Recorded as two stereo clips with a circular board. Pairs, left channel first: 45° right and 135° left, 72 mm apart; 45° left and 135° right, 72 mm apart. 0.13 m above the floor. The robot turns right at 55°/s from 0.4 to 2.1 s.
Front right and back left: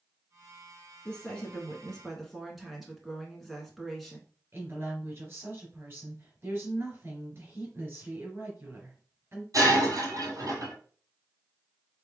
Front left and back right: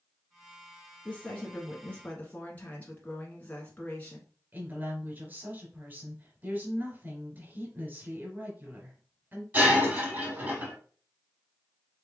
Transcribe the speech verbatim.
This sight had been witnessed by the Florentines with growing exasperation. In the language of such a person, there's nothing heedlessly irregular. And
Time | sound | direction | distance
1.1 | a woman speaking | 5° right | 1.1 m
4.5 | a woman speaking | 175° left | 2.5 m
9.5 | breaking glass | 165° left | 2 m